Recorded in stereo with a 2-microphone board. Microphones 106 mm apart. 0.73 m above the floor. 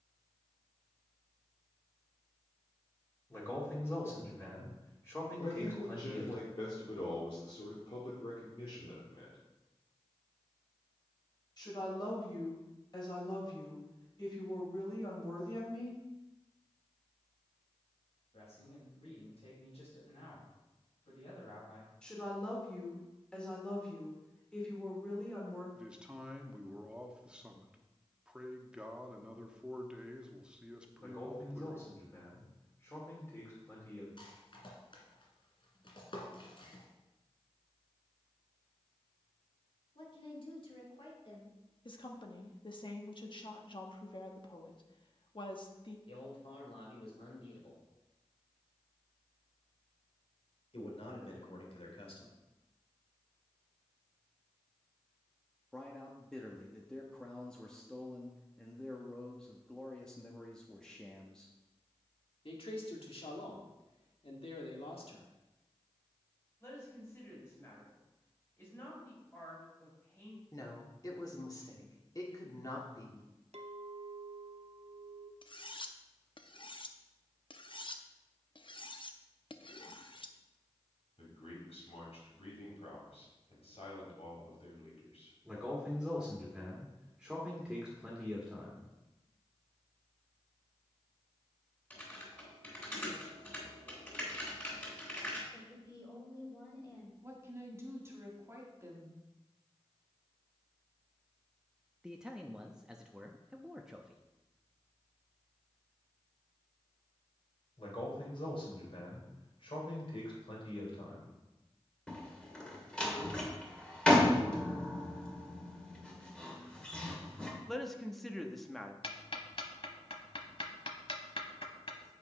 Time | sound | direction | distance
3.3 | a man speaking | 25° left (ahead or behind) | 2.5 m
5.4 | a man speaking | 55° left (ahead or behind) | 1.8 m
11.6 | a woman speaking | 45° left (ahead or behind) | 4 m
18.3 | a man speaking | 75° left (ahead or behind) | 5 m
22.0 | a woman speaking | 10° left (ahead or behind) | 2.5 m
25.8 | a man speaking | 10° right (ahead or behind) | 1.1 m
31.0 | a man speaking | 25° left (ahead or behind) | 2.5 m
34.2 | a rattle | 55° left (ahead or behind) | 2 m
40.0 | a woman speaking | 55° left (ahead or behind) | 2.5 m
41.9 | a woman speaking | 50° left (ahead or behind) | 1.2 m
46.1 | a man speaking | 60° left (ahead or behind) | 3.5 m
50.7 | a man speaking | 65° left (ahead or behind) | 2.5 m
55.7 | a man speaking | 5° left (ahead or behind) | 0.9 m
62.5 | a man speaking | 60° left (ahead or behind) | 1.8 m
66.6 | a man speaking | 25° left (ahead or behind) | 4.5 m
70.5 | a woman speaking | 35° left (ahead or behind) | 1.9 m
73.5 | a clink | 80° right | 0.7 m
75.4 | cutlery clinking | 50° left (ahead or behind) | 0.6 m
81.2 | a man speaking | 75° left (ahead or behind) | 4 m
85.5 | a man speaking | 5° right (ahead or behind) | 1.7 m
91.9 | typing on a keyboard | 15° left (ahead or behind) | 3 m
95.5 | a woman speaking | 35° left (ahead or behind) | 3 m
97.2 | a woman speaking | 25° right (ahead or behind) | 2.0 m
102.0 | a man speaking | 5° right (ahead or behind) | 0.6 m
107.8 | a man speaking | 55° left (ahead or behind) | 3.5 m
112.1 | a door slam | 10° left (ahead or behind) | 2.0 m
117.7 | a man speaking | centre (ahead or behind) | 0.9 m
119.0 | ticking | 60° left (ahead or behind) | 0.9 m